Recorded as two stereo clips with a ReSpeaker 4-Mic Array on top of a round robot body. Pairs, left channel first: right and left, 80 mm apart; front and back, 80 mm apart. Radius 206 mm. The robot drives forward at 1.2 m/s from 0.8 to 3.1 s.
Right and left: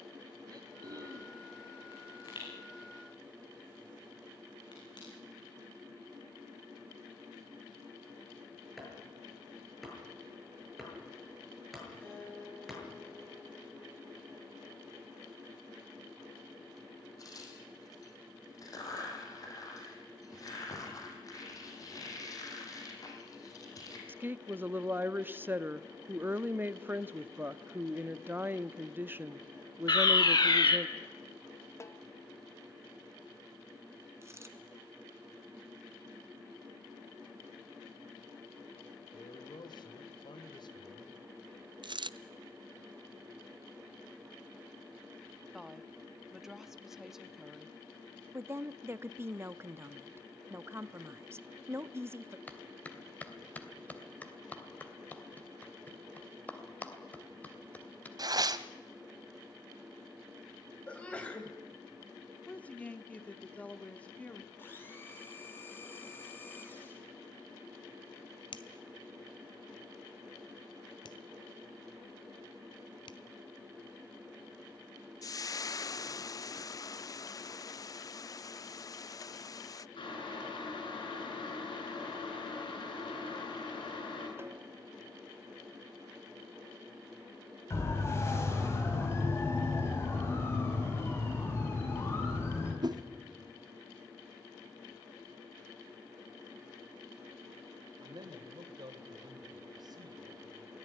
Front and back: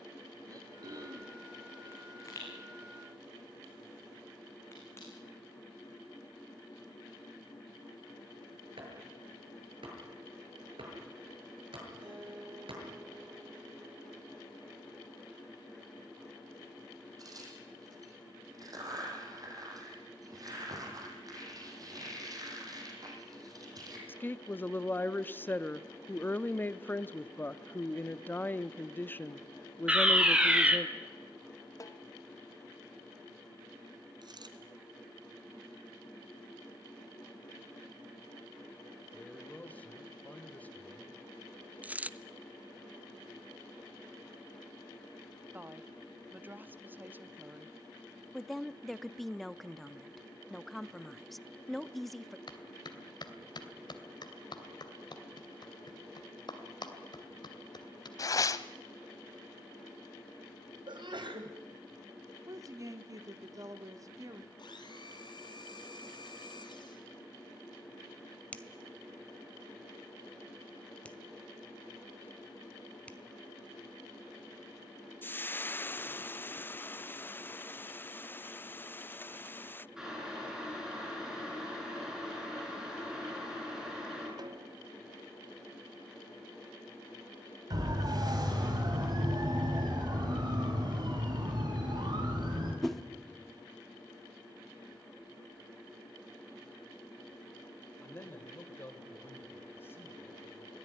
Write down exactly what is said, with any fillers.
Skeek was a little Irish setter who early made friends with Buck, who, in a dying condition, was unable to resent Five. Madras potato curry. With them, there could be no condonement, no compromise, no easy for... Where's the Yankee that the Delaware's hearing? And then they looked out of the window to see what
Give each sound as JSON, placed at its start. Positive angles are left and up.
{"t": 0.5, "sound": "throat clearing", "azimuth_deg": 135, "distance_m": 3.5}
{"t": 1.9, "sound": "a pop", "azimuth_deg": -50, "distance_m": 8.5}
{"t": 8.8, "sound": "chopping", "azimuth_deg": 180, "distance_m": 8.0}
{"t": 12.0, "sound": "a guitar", "azimuth_deg": -160, "distance_m": 9.5}
{"t": 17.2, "sound": "a crack", "azimuth_deg": -135, "distance_m": 5.5}
{"t": 24.1, "sound": "a woman speaking", "azimuth_deg": 45, "distance_m": 1.0}
{"t": 29.9, "sound": "a fire alarm", "azimuth_deg": -105, "distance_m": 3.5}
{"t": 31.8, "sound": "a snare drum", "azimuth_deg": -40, "distance_m": 1.4}
{"t": 34.2, "sound": "a dropped coin", "azimuth_deg": 145, "distance_m": 2.0}
{"t": 39.1, "sound": "a man speaking", "azimuth_deg": -70, "distance_m": 2.0}
{"t": 41.8, "sound": "a dropped coin", "azimuth_deg": 110, "distance_m": 0.8}
{"t": 45.5, "sound": "a woman speaking", "azimuth_deg": 170, "distance_m": 1.1}
{"t": 48.3, "sound": "a woman speaking", "azimuth_deg": 85, "distance_m": 0.9}
{"t": 52.5, "sound": "a clap", "azimuth_deg": -20, "distance_m": 3.0}
{"t": 58.2, "sound": "tearing paper", "azimuth_deg": 50, "distance_m": 0.7}
{"t": 60.9, "sound": "a sneeze", "azimuth_deg": -165, "distance_m": 2.5}
{"t": 62.5, "sound": "a woman speaking", "azimuth_deg": -160, "distance_m": 1.7}
{"t": 64.6, "sound": "a blender", "azimuth_deg": -25, "distance_m": 5.5}
{"t": 68.5, "sound": "a finger snap", "azimuth_deg": -75, "distance_m": 2.0}
{"t": 75.2, "sound": "frying", "azimuth_deg": -60, "distance_m": 0.6}
{"t": 80.0, "sound": "boiling", "azimuth_deg": -95, "distance_m": 9.0}
{"t": 84.4, "sound": "a snare drum", "azimuth_deg": 150, "distance_m": 1.6}
{"t": 87.7, "sound": "a siren", "azimuth_deg": -145, "distance_m": 4.5}
{"t": 92.8, "sound": "a whoosh", "azimuth_deg": 90, "distance_m": 1.4}
{"t": 98.0, "sound": "a man speaking", "azimuth_deg": 60, "distance_m": 3.0}